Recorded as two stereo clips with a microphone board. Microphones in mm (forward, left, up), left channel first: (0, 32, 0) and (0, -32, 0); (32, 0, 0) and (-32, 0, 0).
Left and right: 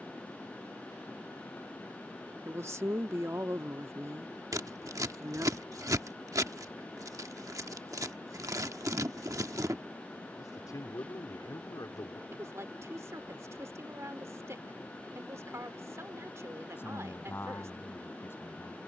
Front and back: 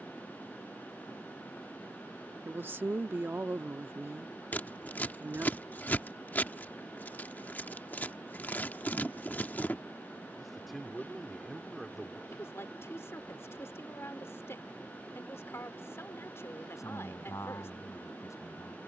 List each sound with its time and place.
2.5 s a woman speaking: 125° right
4.5 s scissors: 60° right
10.4 s a man speaking: 90° left
12.3 s a woman speaking: 50° right
16.8 s a man speaking: 40° left